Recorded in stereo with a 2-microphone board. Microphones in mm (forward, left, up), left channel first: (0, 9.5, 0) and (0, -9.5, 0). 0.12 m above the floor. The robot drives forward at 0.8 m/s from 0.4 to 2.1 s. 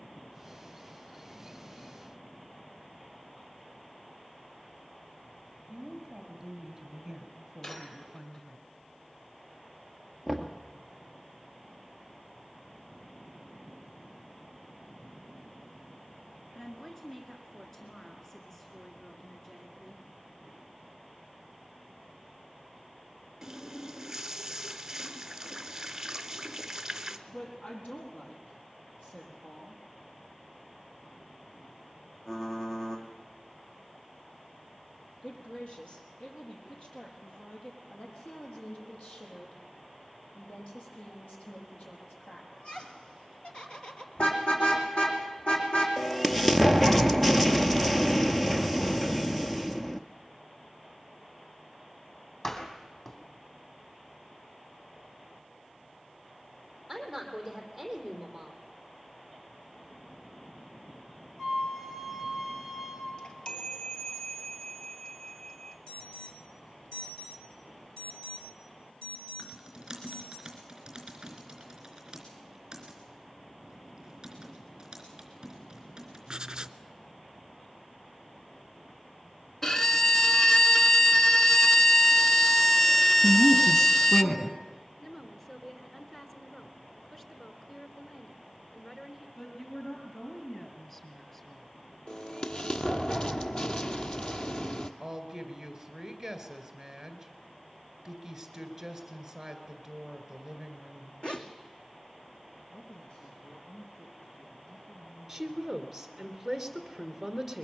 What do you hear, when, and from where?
5.7 s a woman speaking: 20° right (ahead or behind), 2.5 m
7.6 s a squeak: 35° left (ahead or behind), 2.5 m
10.3 s knocking: 20° left (ahead or behind), 1.8 m
16.6 s a woman speaking: 15° left (ahead or behind), 1.9 m
23.4 s a running tap: 20° right (ahead or behind), 1.2 m
27.3 s a woman speaking: 70° left (ahead or behind), 4 m
32.2 s typing on a keyboard: 15° left (ahead or behind), 3.5 m
35.2 s a woman speaking: 65° left (ahead or behind), 4 m
37.9 s a woman speaking: 75° left (ahead or behind), 5.5 m
42.5 s laughter: 55° left (ahead or behind), 2.5 m
44.2 s a car horn: 65° left (ahead or behind), 3.5 m
46.0 s an explosion: 10° left (ahead or behind), 0.9 m
52.4 s a door slam: 25° left (ahead or behind), 3 m
56.9 s a woman speaking: 5° right (ahead or behind), 4 m
61.4 s a flute: 25° left (ahead or behind), 4 m
63.2 s a chime: 45° left (ahead or behind), 1.4 m
65.9 s an alarm: 50° left (ahead or behind), 1.4 m
69.4 s typing on a keyboard: 30° right (ahead or behind), 3.5 m
76.3 s writing: 35° right (ahead or behind), 0.6 m
79.6 s a violin: 25° left (ahead or behind), 0.6 m
83.2 s a woman speaking: 20° left (ahead or behind), 2.5 m
85.0 s a woman speaking: 20° left (ahead or behind), 1.5 m
89.4 s a woman speaking: 20° left (ahead or behind), 2.5 m
92.1 s an explosion: 45° left (ahead or behind), 1.2 m
95.0 s a woman speaking: 15° right (ahead or behind), 2 m
101.2 s a zipper: 65° left (ahead or behind), 1.6 m
102.7 s a man speaking: 55° left (ahead or behind), 4.5 m
105.3 s a woman speaking: 10° right (ahead or behind), 1.9 m